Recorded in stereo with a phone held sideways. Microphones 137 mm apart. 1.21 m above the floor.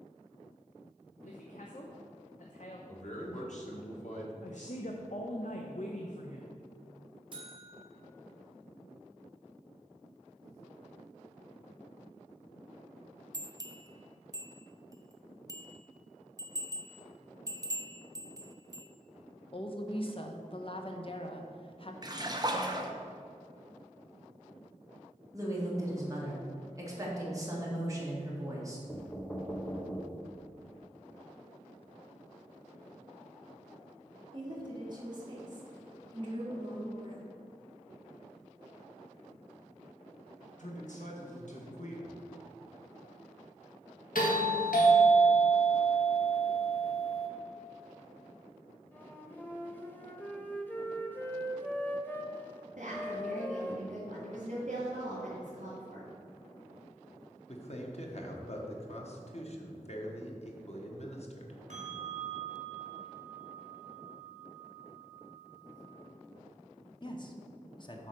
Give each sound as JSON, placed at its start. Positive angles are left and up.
{"t": 1.2, "sound": "a woman speaking", "side_deg": 65, "distance_m": 0.8}
{"t": 2.9, "sound": "a man speaking", "side_deg": 60, "distance_m": 1.7}
{"t": 4.4, "sound": "a woman speaking", "side_deg": 60, "distance_m": 0.6}
{"t": 7.3, "sound": "a buzzer", "side_deg": -35, "distance_m": 1.4}
{"t": 13.3, "sound": "a bell", "side_deg": -25, "distance_m": 0.7}
{"t": 19.5, "sound": "a woman speaking", "side_deg": 40, "distance_m": 0.9}
{"t": 22.0, "sound": "a splash", "side_deg": -30, "distance_m": 0.7}
{"t": 25.3, "sound": "a woman speaking", "side_deg": -25, "distance_m": 1.9}
{"t": 28.9, "sound": "knocking", "side_deg": 10, "distance_m": 0.9}
{"t": 34.3, "sound": "a woman speaking", "side_deg": -35, "distance_m": 2.0}
{"t": 40.6, "sound": "a man speaking", "side_deg": 60, "distance_m": 1.6}
{"t": 44.1, "sound": "a doorbell", "side_deg": 80, "distance_m": 1.8}
{"t": 48.9, "sound": "a flute", "side_deg": 15, "distance_m": 0.8}
{"t": 52.8, "sound": "a woman speaking", "side_deg": -65, "distance_m": 2.5}
{"t": 57.5, "sound": "a man speaking", "side_deg": 50, "distance_m": 1.1}
{"t": 61.7, "sound": "a bell", "side_deg": -55, "distance_m": 2.0}
{"t": 67.0, "sound": "a man speaking", "side_deg": 35, "distance_m": 0.8}